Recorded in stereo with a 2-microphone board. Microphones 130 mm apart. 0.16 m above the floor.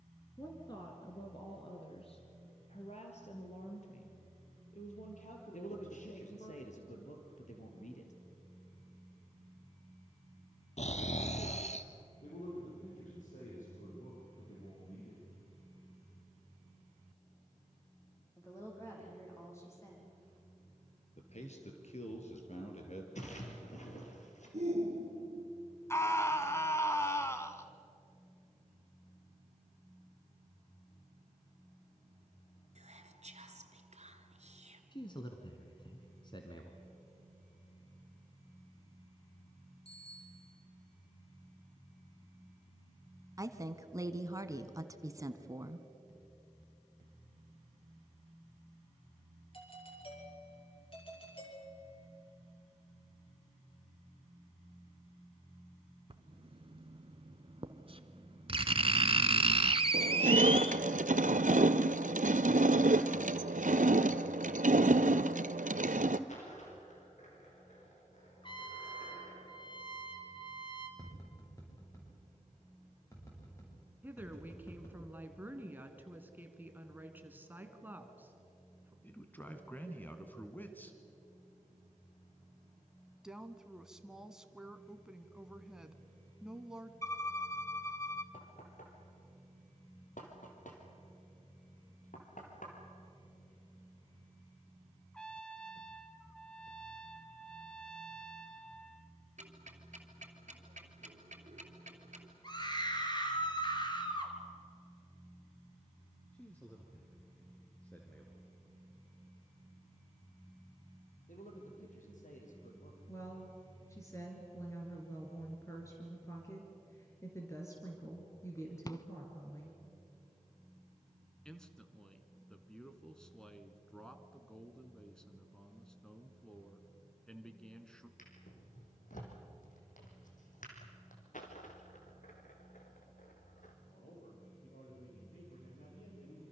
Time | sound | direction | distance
0.4 | a woman speaking | 25° left (ahead or behind) | 1.9 m
5.5 | a man speaking | 65° left (ahead or behind) | 3 m
10.8 | snoring | 60° left (ahead or behind) | 1.2 m
12.2 | a man speaking | 75° left (ahead or behind) | 6.5 m
18.4 | a woman speaking | 20° left (ahead or behind) | 7 m
21.2 | a man speaking | 60° left (ahead or behind) | 3.5 m
23.1 | a splash | 65° left (ahead or behind) | 3.5 m
24.5 | a shout | 60° right (ahead or behind) | 2 m
25.9 | a scream | 20° left (ahead or behind) | 1.3 m
32.8 | whispering | 60° right (ahead or behind) | 2 m
34.9 | a man speaking | 35° left (ahead or behind) | 1.5 m
39.9 | a bicycle bell | 45° left (ahead or behind) | 5.5 m
43.4 | a woman speaking | 25° right (ahead or behind) | 1.1 m
49.5 | a doorbell | 45° left (ahead or behind) | 3.5 m
56.1 | writing | 45° right (ahead or behind) | 0.8 m
59.9 | crushing | 85° right | 0.8 m
66.3 | a dropped coin | 65° left (ahead or behind) | 9.5 m
68.4 | a trumpet | 40° left (ahead or behind) | 1.9 m
71.0 | tapping | 20° left (ahead or behind) | 7 m
74.0 | a woman speaking | 15° right (ahead or behind) | 2.0 m
79.0 | a man speaking | 15° left (ahead or behind) | 1.8 m
83.2 | a woman speaking | 5° right (ahead or behind) | 1.1 m
87.0 | a violin | 20° left (ahead or behind) | 1.4 m
88.3 | knocking | 75° left (ahead or behind) | 3.5 m
95.1 | a trumpet | 5° left (ahead or behind) | 1.1 m
99.4 | ticking | 65° right (ahead or behind) | 2.5 m
102.4 | a scream | 35° left (ahead or behind) | 3 m
106.3 | a man speaking | 10° left (ahead or behind) | 2.5 m
111.3 | a man speaking | 75° left (ahead or behind) | 5 m
113.1 | a woman speaking | 20° left (ahead or behind) | 3 m
118.8 | a rattle | 30° left (ahead or behind) | 0.6 m
121.5 | a man speaking | 5° left (ahead or behind) | 1.6 m
128.2 | a drawer | 80° left | 4 m
131.3 | a dropped coin | 75° left (ahead or behind) | 3 m
133.8 | a man speaking | 70° left (ahead or behind) | 7.5 m